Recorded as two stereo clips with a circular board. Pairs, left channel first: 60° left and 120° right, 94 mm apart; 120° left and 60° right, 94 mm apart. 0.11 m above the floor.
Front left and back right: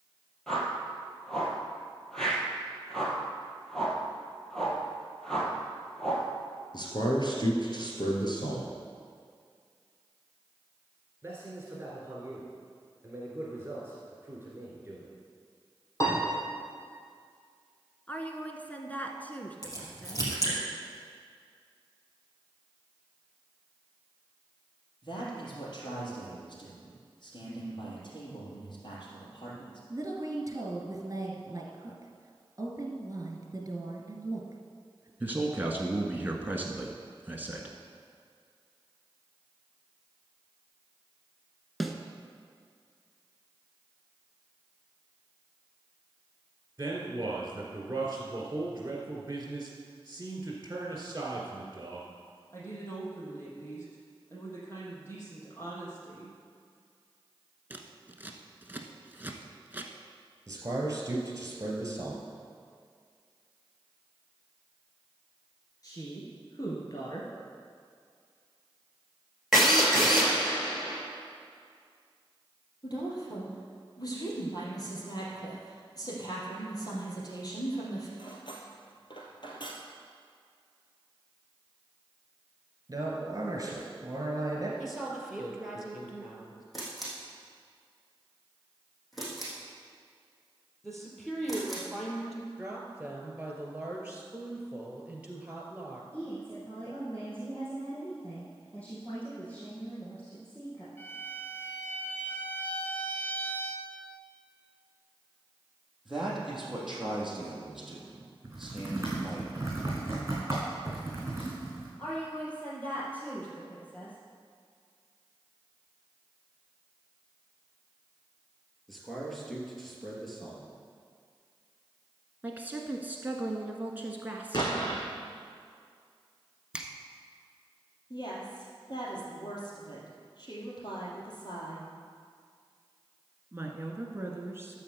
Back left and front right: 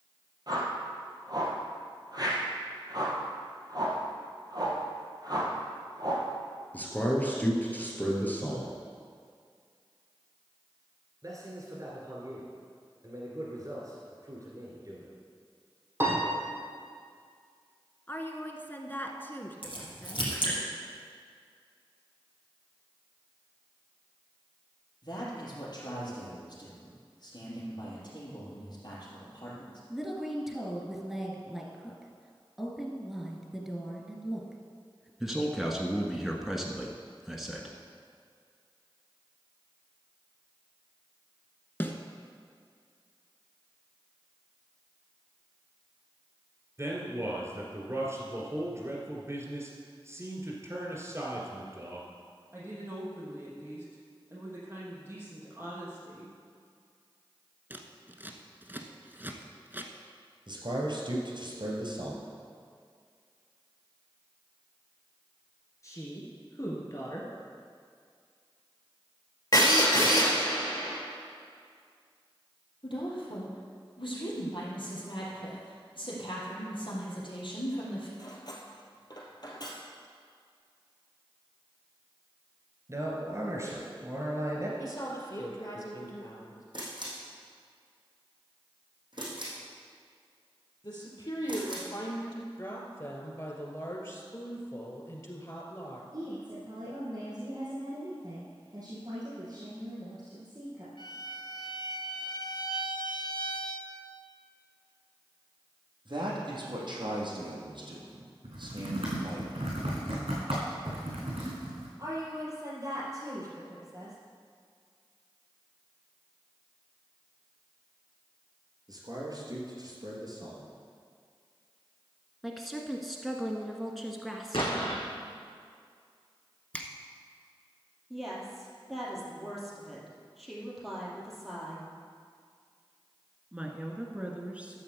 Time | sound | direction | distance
0.5 | a whoosh | 25° right | 1.8 m
6.7 | a man speaking | 50° left | 2 m
11.2 | a man speaking | 70° right | 2 m
16.0 | a piano | straight ahead | 4 m
18.1 | a woman speaking | 100° left | 1.1 m
19.6 | a crack | 105° left | 3.5 m
25.0 | a man speaking | 90° left | 3.5 m
29.9 | a woman speaking | 145° right | 1.7 m
35.2 | a man speaking | 145° right | 1.1 m
41.8 | a snare drum | 150° left | 1.0 m
46.8 | a man speaking | 90° right | 1.9 m
52.5 | a woman speaking | straight ahead | 3.5 m
57.7 | scissors | 90° right | 0.9 m
60.5 | a man speaking | 70° right | 2.5 m
65.8 | a woman speaking | 85° left | 1.9 m
69.5 | a drill | 150° left | 2.5 m
72.8 | a woman speaking | 100° left | 3 m
78.2 | cutlery clinking | 85° left | 1.9 m
82.9 | a man speaking | 100° right | 1.8 m
84.8 | a woman speaking | 155° left | 2.5 m
86.7 | a camera shutter | 30° right | 3.5 m
90.8 | a woman speaking | 150° left | 2.5 m
92.6 | a woman speaking | 170° left | 2.0 m
96.1 | a woman speaking | 15° right | 4 m
101.0 | a violin | 125° left | 1.0 m
106.0 | a man speaking | 35° right | 3.5 m
108.4 | typing on a keyboard | 60° right | 4 m
112.0 | a woman speaking | 10° right | 4 m
118.9 | a man speaking | 30° right | 3 m
122.4 | a woman speaking | 155° right | 1.1 m
124.5 | an explosion | 100° left | 2.5 m
126.7 | a finger snap | 175° left | 0.9 m
128.1 | a woman speaking | 30° left | 3 m
133.5 | a woman speaking | 120° right | 1.2 m